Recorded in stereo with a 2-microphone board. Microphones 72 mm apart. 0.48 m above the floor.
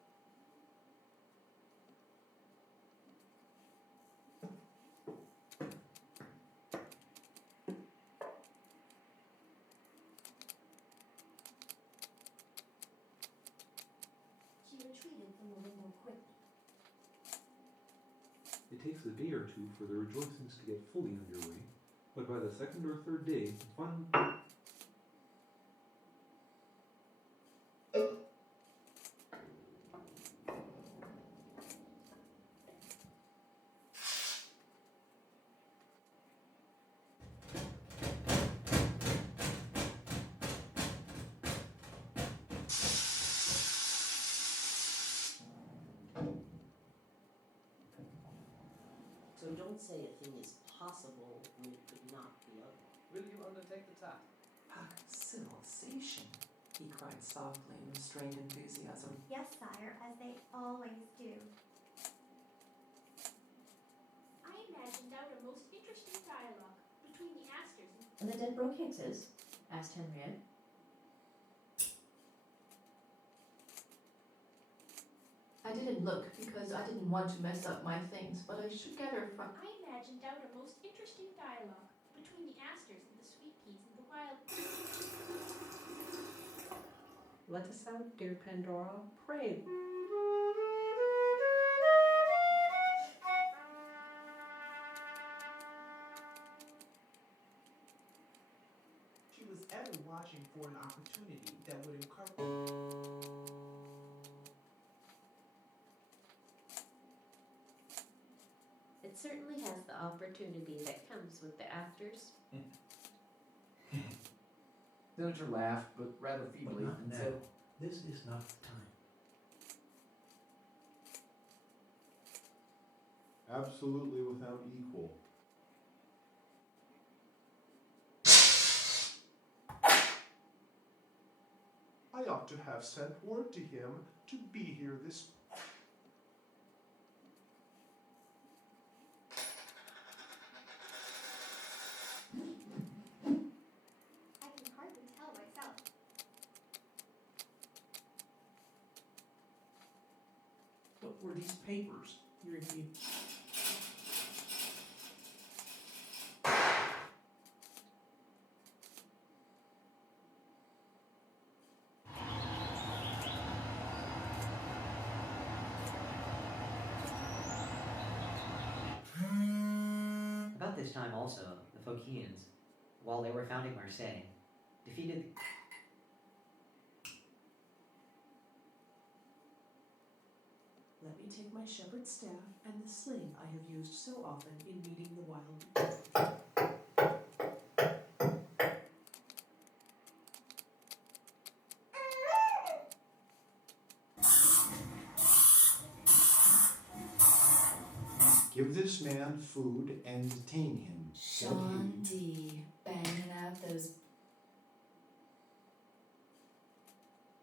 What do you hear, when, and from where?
4.4 s footsteps: 30° left (ahead or behind), 1.7 m; by 7.8 s 45° right (ahead or behind), 0.6 m
8.2 s tapping: 15° right (ahead or behind), 0.7 m
14.6 s a woman speaking: 30° left (ahead or behind), 2.0 m
18.7 s a man speaking: 10° right (ahead or behind), 1.3 m
24.1 s a piano: 10° right (ahead or behind), 0.5 m
27.9 s a cowbell: 35° left (ahead or behind), 1.8 m
29.3 s footsteps: 25° right (ahead or behind), 1.0 m; by 33.1 s 55° left (ahead or behind), 1.4 m
33.9 s tearing paper: 30° right (ahead or behind), 1.2 m
37.2 s a rattle: 25° right (ahead or behind), 1.5 m
42.7 s frying: 45° left (ahead or behind), 1.0 m
45.4 s a sliding door: 15° right (ahead or behind), 1.3 m
49.4 s a woman speaking: 35° right (ahead or behind), 0.8 m
53.1 s a man speaking: 10° left (ahead or behind), 0.8 m
54.7 s a woman speaking: 35° right (ahead or behind), 1.0 m
59.3 s a woman speaking: 20° left (ahead or behind), 1.1 m
64.4 s a woman speaking: 40° right (ahead or behind), 1.3 m
68.2 s a woman speaking: 40° right (ahead or behind), 1.6 m
71.8 s scissors: 25° right (ahead or behind), 2 m
75.6 s a woman speaking: 40° left (ahead or behind), 1.5 m
79.5 s a woman speaking: 5° right (ahead or behind), 1.7 m
84.5 s a running tap: 40° right (ahead or behind), 0.6 m
87.5 s a woman speaking: 5° left (ahead or behind), 0.9 m
89.7 s a flute: 50° right (ahead or behind), 0.9 m
93.5 s a trumpet: 30° right (ahead or behind), 0.6 m
99.3 s a woman speaking: 5° right (ahead or behind), 1.4 m
102.4 s a guitar: 15° right (ahead or behind), 1.3 m
109.0 s a woman speaking: 10° left (ahead or behind), 0.7 m
112.5 s laughter: 15° right (ahead or behind), 1.3 m
115.2 s a man speaking: 40° right (ahead or behind), 1.8 m
116.7 s a man speaking: 45° left (ahead or behind), 1.5 m
123.5 s a man speaking: 20° left (ahead or behind), 0.8 m
128.2 s breaking glass: 50° right (ahead or behind), 1.2 m
129.7 s a crack: 20° left (ahead or behind), 0.5 m
132.1 s a man speaking: 5° right (ahead or behind), 0.7 m
135.3 s a crack: 30° left (ahead or behind), 2 m
139.3 s a dropped coin: 50° left (ahead or behind), 1.2 m
142.3 s a whoosh: 10° right (ahead or behind), 2 m
144.4 s a woman speaking: 15° left (ahead or behind), 1.1 m
151.0 s a woman speaking: 5° left (ahead or behind), 1.2 m
152.9 s a rattle: 20° left (ahead or behind), 2.0 m
156.4 s an explosion: 5° left (ahead or behind), 2 m
162.1 s a bird: 30° left (ahead or behind), 1.7 m
169.0 s a phone buzzing: 20° left (ahead or behind), 2 m
170.5 s a man speaking: 30° right (ahead or behind), 0.8 m
175.4 s a clink: 40° right (ahead or behind), 1.4 m
177.0 s a finger snap: 15° right (ahead or behind), 0.9 m
181.0 s a woman speaking: 30° right (ahead or behind), 0.9 m
185.8 s hammering: 15° left (ahead or behind), 1.9 m
191.9 s a baby crying: 35° right (ahead or behind), 1.7 m
194.2 s a scream: 15° left (ahead or behind), 1.7 m
198.5 s a man speaking: 20° right (ahead or behind), 0.7 m
201.1 s a woman speaking: 25° right (ahead or behind), 2 m
203.0 s crushing: 5° left (ahead or behind), 0.5 m